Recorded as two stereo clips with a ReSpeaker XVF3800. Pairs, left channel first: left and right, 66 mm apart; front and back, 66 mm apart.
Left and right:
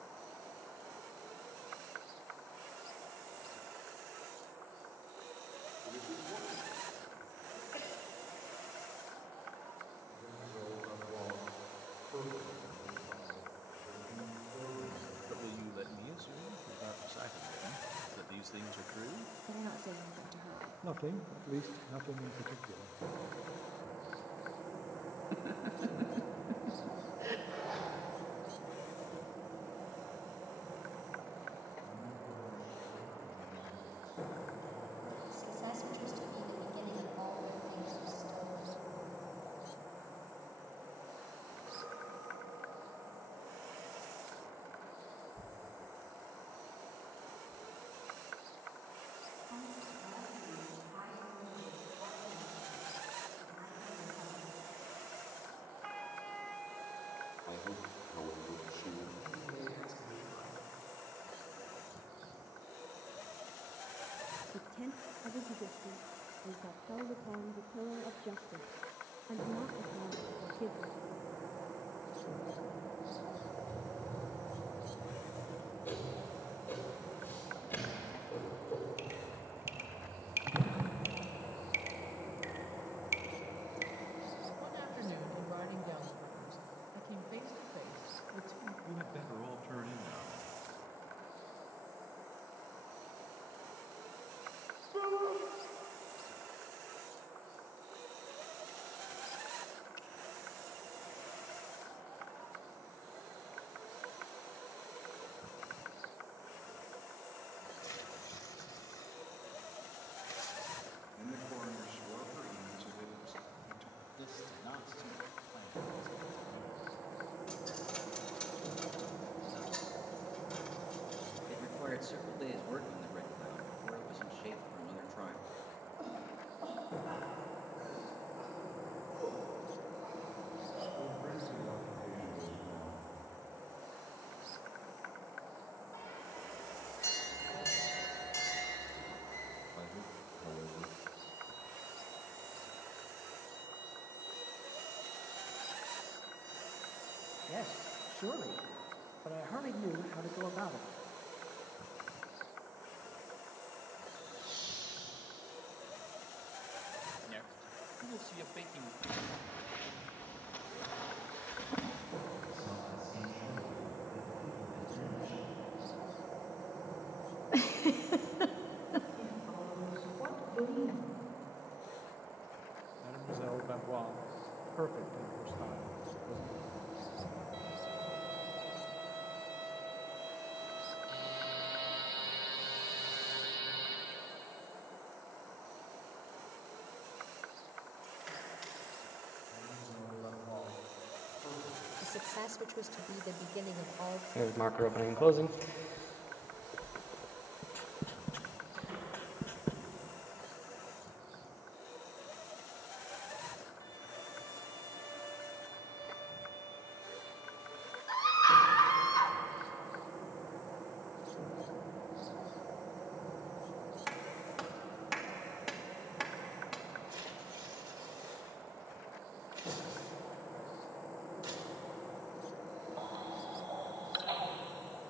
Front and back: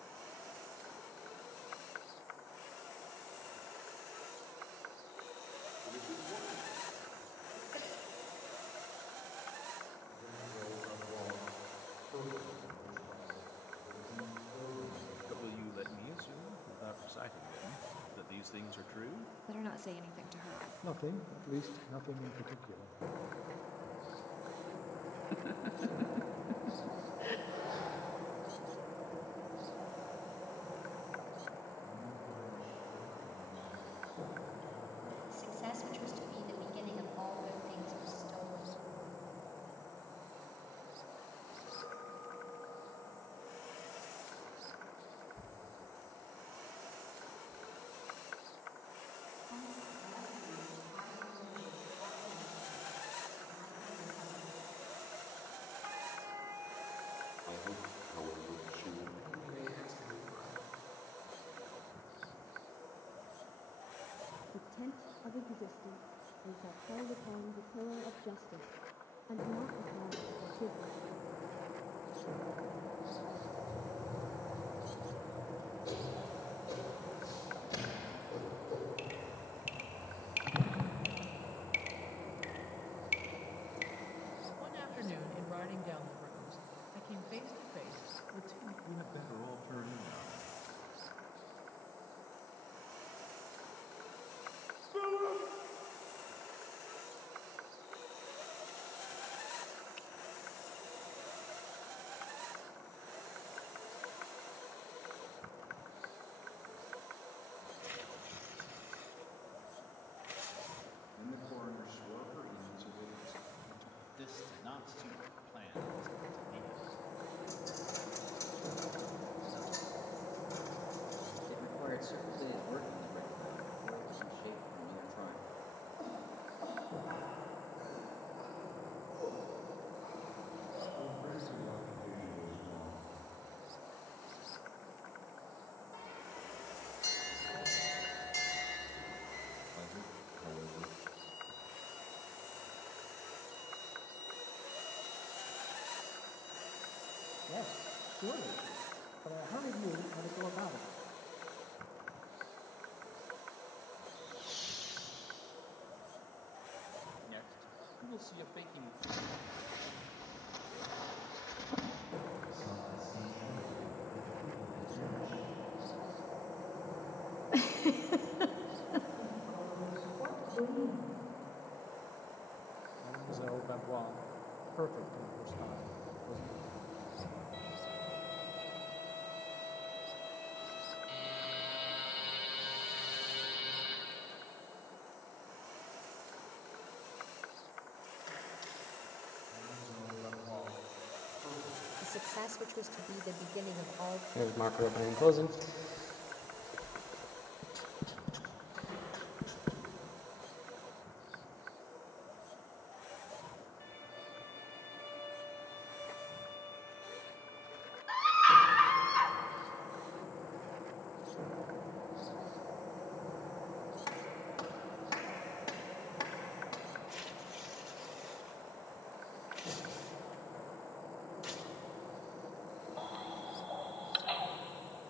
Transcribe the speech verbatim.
But will you let me assume, without citing them, that these things are true? Better not say anything to her. Nothing, at least nothing in particular. Success which was to be the beginning of all good things was stolen. Once Valkyries high origin fought Moloch, and I only helped. I hope, however, she will... You may ask me why. The tenth of existence is upheld upon the pillar of justice, and not upon forgiveness. One afternoon, in riding down the roads, I came face to face with two... You had better all turn in now. Then the coroner swore for Ian as a witness. He took this did not suit the plans of Tanika. It required several days' work on the Great Cloud before it was in shape for another trial. The forensic occupation is gone. I hope, however... Yes, surely. But I hardly knew how to go about it. Next, you will see a baking... Saw that same trouble, but the people had vanished. It follows what gleam? Mademoiselle Babois, perfect in her style, wasn't it? Mademoiselle Babois, perfect. The success which was to be the beginning of all... There's marker opening and closing.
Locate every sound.
5.8 s a man speaking: 65° right, 4 m; by 7.3 s 60° right, 3 m
7.6 s a sneeze: 40° left, 3 m
10.1 s a man speaking: 35° right, 5 m
15.3 s a man speaking: 55° right, 0.9 m
19.5 s a woman speaking: 90° right, 0.6 m
20.8 s a man speaking: 40° right, 1.0 m
25.3 s laughter: 55° right, 0.8 m
27.5 s a zipper: 10° right, 5.5 m
31.8 s a man speaking: 65° left, 9.5 m
35.3 s a woman speaking: 95° right, 4 m
41.7 s a clink: 25° right, 5 m
45.4 s tearing paper: 100° right, 1.7 m
49.5 s a woman speaking: 60° right, 9.5 m
55.8 s a flute: 165° left, 0.6 m
57.5 s a man speaking: 60° left, 2.0 m
59.2 s a man speaking: 80° left, 6 m
64.5 s a woman speaking: 15° right, 0.6 m
70.1 s dishes clattering: 95° left, 2 m
73.4 s writing: 25° left, 4 m
79.0 s dripping: 120° right, 1.3 m
84.6 s a woman speaking: 105° right, 1.5 m
88.8 s a man speaking: 15° right, 1.5 m
94.9 s a shout: 100° right, 1.7 m
100.0 s a finger snap: 75° left, 1.4 m
107.8 s tearing paper: 120° left, 0.7 m
111.2 s a man speaking: 15° right, 2.5 m
114.0 s a man speaking: 80° left, 2.5 m
117.5 s a dropped coin: 15° left, 1.4 m
121.5 s a man speaking: straight ahead, 1.7 m
126.0 s a shout: 35° right, 3.5 m
131.0 s a man speaking: 5° right, 3.5 m
135.9 s a bell: 40° left, 4.5 m
139.8 s a man speaking: 95° left, 1.1 m
141.2 s an alarm clock: 100° right, 7.5 m
147.5 s a man speaking: 5° left, 1.2 m
154.2 s laughter: 90° right, 1.3 m
157.3 s a man speaking: 10° left, 1.1 m
159.0 s crumpling: 25° left, 2 m
162.4 s a man speaking: 50° right, 8 m
167.5 s a giggle: 45° left, 0.6 m
169.2 s a woman speaking: 10° left, 5 m
173.0 s a man speaking: 25° right, 0.9 m
175.5 s a thud: 60° left, 8 m
177.5 s a violin: 75° right, 3 m
181.1 s a buzzer: 95° right, 5.5 m
188.0 s crushing: 10° right, 8.5 m
189.5 s a man speaking: 75° left, 3.5 m
192.0 s a woman speaking: 130° right, 0.7 m
194.3 s writing: 30° left, 0.8 m
198.7 s a door slam: 40° right, 9 m
203.8 s a violin: 60° left, 4 m
208.1 s a scream: 80° left, 1.9 m
214.1 s a clap: 5° right, 2 m
217.1 s tearing paper: 100° right, 1.5 m
223.0 s a baby crying: 100° right, 2.5 m